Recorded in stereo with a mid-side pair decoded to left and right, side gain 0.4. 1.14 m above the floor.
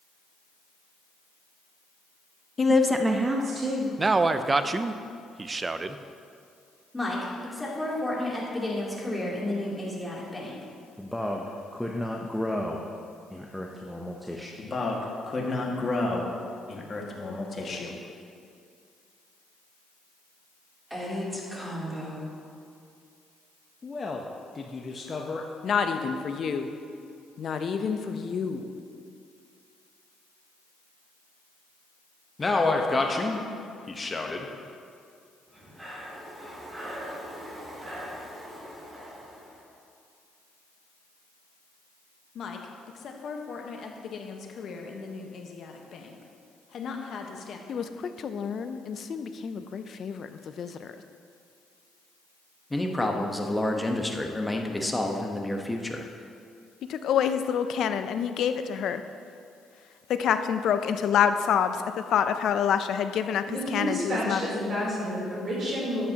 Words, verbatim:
He lives at my house, too. Now I've got you, he shouted. Mike, except for a fortnight at the beginning of his career in the New Asiatic Bank. The bug could not grow in Earth-normal tissue. The bug could not grow in Earth-normal tissue. Edit combo. Well, did you discover? Not even for you. Not even for you. Now I've got you, he shouted. Mike, except for a fortnight at the beginning of his career in the New Asiatic Bank, had not had to stand. He was quick to learn and soon became a great favorite with the visitors. Many problems of large industry remain to be solved in the near future. He took away his little cannon and he gave it to her. The captain broke into loud sobs at the thought of how Elisha had given up his cannon to his mother.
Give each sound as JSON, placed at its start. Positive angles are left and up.
{"t": 2.6, "sound": "a woman speaking", "azimuth_deg": 35, "distance_m": 0.8}
{"t": 4.0, "sound": "a man speaking", "azimuth_deg": -35, "distance_m": 0.5}
{"t": 6.9, "sound": "a woman speaking", "azimuth_deg": 5, "distance_m": 3.0}
{"t": 11.0, "sound": "a man speaking", "azimuth_deg": 0, "distance_m": 0.9}
{"t": 14.6, "sound": "a man speaking", "azimuth_deg": 35, "distance_m": 1.9}
{"t": 20.9, "sound": "a woman speaking", "azimuth_deg": -15, "distance_m": 3.0}
{"t": 23.8, "sound": "a man speaking", "azimuth_deg": 35, "distance_m": 0.8}
{"t": 25.6, "sound": "a woman speaking", "azimuth_deg": 50, "distance_m": 0.8}
{"t": 32.4, "sound": "a man speaking", "azimuth_deg": 25, "distance_m": 1.1}
{"t": 35.5, "sound": "breathing", "azimuth_deg": -25, "distance_m": 3.0}
{"t": 42.4, "sound": "a woman speaking", "azimuth_deg": 60, "distance_m": 1.2}
{"t": 47.7, "sound": "a woman speaking", "azimuth_deg": 55, "distance_m": 0.6}
{"t": 52.7, "sound": "a man speaking", "azimuth_deg": 10, "distance_m": 1.2}
{"t": 56.8, "sound": "a woman speaking", "azimuth_deg": 65, "distance_m": 0.5}
{"t": 63.5, "sound": "a woman speaking", "azimuth_deg": -55, "distance_m": 3.5}